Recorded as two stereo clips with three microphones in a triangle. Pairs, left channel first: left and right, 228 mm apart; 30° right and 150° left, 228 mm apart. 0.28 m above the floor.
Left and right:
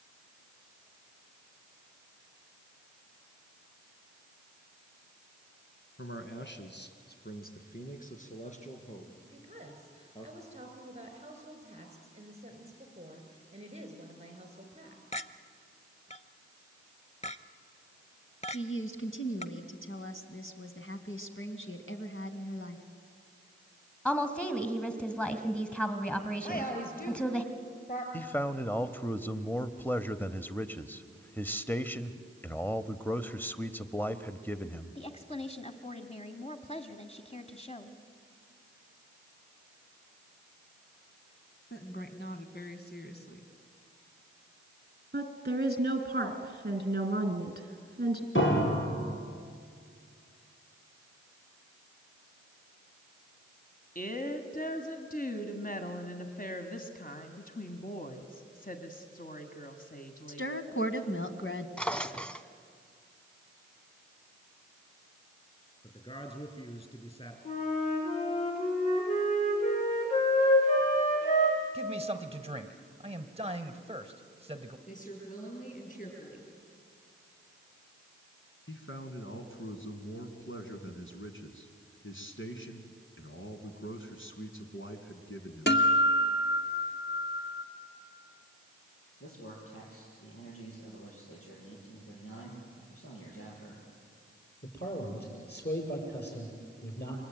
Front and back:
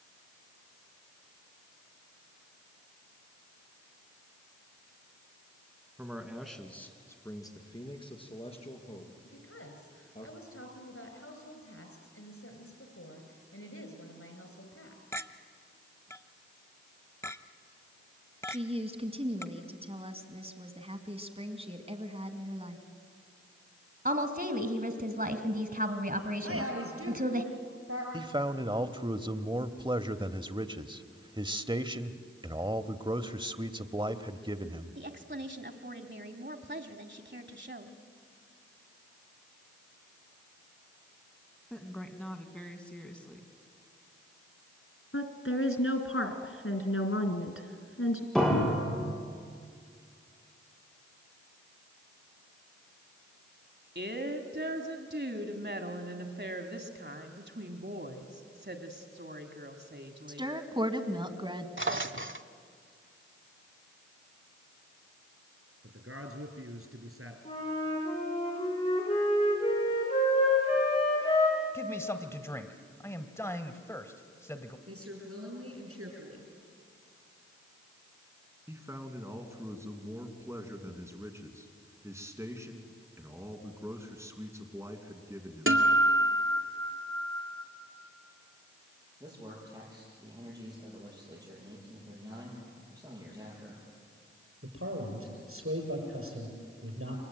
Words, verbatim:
From our ashes springs the phoenix of celestial hope. How, I was talking about household tasks in the sentence before, and it is one of my household tasks. She used continually to tell us this was the happiest spring she had ever had in her life. Almost daily, he risked his life in these cavalry operations until they... He found in altruism more pleasure than his riches. His station in all the grosser sweets of life had given him. The explanation afforded Mary more pleasure than she cared to show. Fenton Bright nodded very seriously. But there is no park and no monument, and... It doesn't do to meddle in an affair of this kind between boys, said the Story Girl sagely. Stir a quart of milk, Grad. But the guards refused to be satisfied. Give me something to drink. I am dying of thirst, said the girl. They served willingly and cheerfully. He found in altruism more pleasure than his riches. His station and all the grosser sweets of life had given him. This work taxed the energies of the legislature in eighteen thirty-nine, for some years after. The Parliament, swayed by custom, would not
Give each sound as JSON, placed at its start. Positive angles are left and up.
{"t": 6.0, "sound": "a man speaking", "azimuth_deg": 70, "distance_m": 2.5}
{"t": 9.2, "sound": "a woman speaking", "azimuth_deg": -30, "distance_m": 5.0}
{"t": 15.1, "sound": "a clink", "azimuth_deg": 40, "distance_m": 0.8}
{"t": 18.4, "sound": "a woman speaking", "azimuth_deg": 90, "distance_m": 2.5}
{"t": 24.1, "sound": "a woman speaking", "azimuth_deg": 175, "distance_m": 1.9}
{"t": 26.4, "sound": "a woman speaking", "azimuth_deg": 140, "distance_m": 5.0}
{"t": 28.1, "sound": "a man speaking", "azimuth_deg": 155, "distance_m": 0.9}
{"t": 35.0, "sound": "a woman speaking", "azimuth_deg": 145, "distance_m": 1.4}
{"t": 41.7, "sound": "a woman speaking", "azimuth_deg": 55, "distance_m": 2.5}
{"t": 45.1, "sound": "a woman speaking", "azimuth_deg": -45, "distance_m": 3.0}
{"t": 48.4, "sound": "a piano", "azimuth_deg": 60, "distance_m": 7.5}
{"t": 54.0, "sound": "a woman speaking", "azimuth_deg": 130, "distance_m": 1.9}
{"t": 60.3, "sound": "a woman speaking", "azimuth_deg": 85, "distance_m": 1.8}
{"t": 61.8, "sound": "a drawer", "azimuth_deg": 175, "distance_m": 0.9}
{"t": 65.8, "sound": "a man speaking", "azimuth_deg": 155, "distance_m": 4.0}
{"t": 67.5, "sound": "a flute", "azimuth_deg": 30, "distance_m": 9.0}
{"t": 71.7, "sound": "a man speaking", "azimuth_deg": -95, "distance_m": 1.5}
{"t": 74.9, "sound": "a woman speaking", "azimuth_deg": 145, "distance_m": 6.5}
{"t": 78.7, "sound": "a man speaking", "azimuth_deg": 70, "distance_m": 3.0}
{"t": 85.7, "sound": "a guitar", "azimuth_deg": 130, "distance_m": 2.0}
{"t": 89.2, "sound": "a man speaking", "azimuth_deg": 75, "distance_m": 8.0}
{"t": 94.6, "sound": "a man speaking", "azimuth_deg": 130, "distance_m": 7.0}